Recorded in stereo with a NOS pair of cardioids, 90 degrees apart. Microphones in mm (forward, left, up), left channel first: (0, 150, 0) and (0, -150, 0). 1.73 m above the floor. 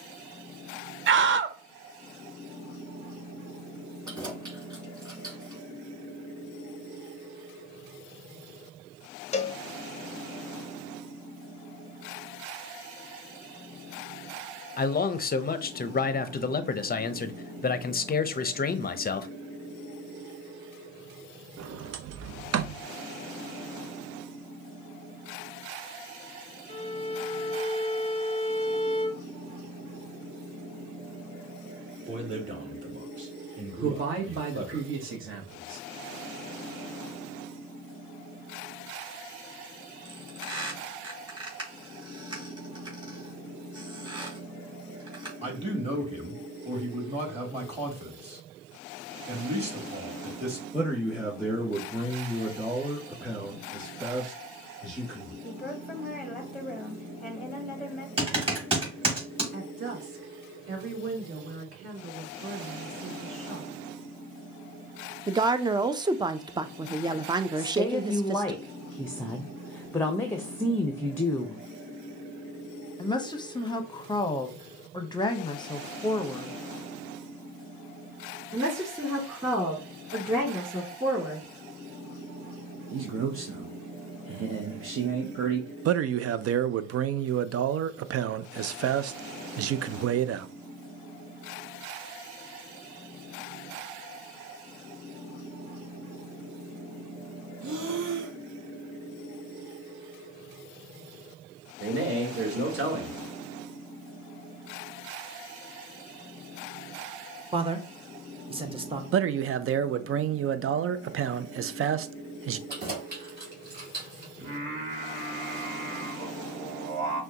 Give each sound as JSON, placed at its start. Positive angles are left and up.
{"t": 1.1, "sound": "a scream", "azimuth_deg": -40, "distance_m": 0.7}
{"t": 4.0, "sound": "keys jangling", "azimuth_deg": -15, "distance_m": 2.5}
{"t": 9.3, "sound": "a cowbell", "azimuth_deg": 25, "distance_m": 0.5}
{"t": 14.8, "sound": "a man speaking", "azimuth_deg": 30, "distance_m": 0.6}
{"t": 21.6, "sound": "a sliding door", "azimuth_deg": -60, "distance_m": 0.8}
{"t": 26.7, "sound": "a violin", "azimuth_deg": 20, "distance_m": 0.7}
{"t": 32.1, "sound": "a man speaking", "azimuth_deg": -40, "distance_m": 2.5}
{"t": 33.8, "sound": "a man speaking", "azimuth_deg": -45, "distance_m": 1.1}
{"t": 40.0, "sound": "a squeak", "azimuth_deg": -15, "distance_m": 2.5}
{"t": 45.4, "sound": "a man speaking", "azimuth_deg": -20, "distance_m": 2.5}
{"t": 50.7, "sound": "a man speaking", "azimuth_deg": -5, "distance_m": 2.5}
{"t": 55.4, "sound": "a woman speaking", "azimuth_deg": 0, "distance_m": 1.1}
{"t": 58.2, "sound": "typing on a keyboard", "azimuth_deg": -20, "distance_m": 2.5}
{"t": 59.5, "sound": "a woman speaking", "azimuth_deg": -50, "distance_m": 2.5}
{"t": 65.3, "sound": "a woman speaking", "azimuth_deg": -15, "distance_m": 0.5}
{"t": 67.6, "sound": "a woman speaking", "azimuth_deg": 10, "distance_m": 0.7}
{"t": 73.0, "sound": "a woman speaking", "azimuth_deg": 15, "distance_m": 0.9}
{"t": 78.5, "sound": "a woman speaking", "azimuth_deg": -10, "distance_m": 2.5}
{"t": 82.9, "sound": "a man speaking", "azimuth_deg": -45, "distance_m": 0.9}
{"t": 85.8, "sound": "a man speaking", "azimuth_deg": -55, "distance_m": 0.5}
{"t": 97.6, "sound": "breathing", "azimuth_deg": -60, "distance_m": 1.3}
{"t": 101.8, "sound": "a man speaking", "azimuth_deg": -45, "distance_m": 3.0}
{"t": 107.5, "sound": "a man speaking", "azimuth_deg": -20, "distance_m": 1.0}
{"t": 109.1, "sound": "a man speaking", "azimuth_deg": -45, "distance_m": 0.6}
{"t": 112.7, "sound": "keys jangling", "azimuth_deg": -35, "distance_m": 2.5}
{"t": 114.4, "sound": "singing", "azimuth_deg": -40, "distance_m": 2.5}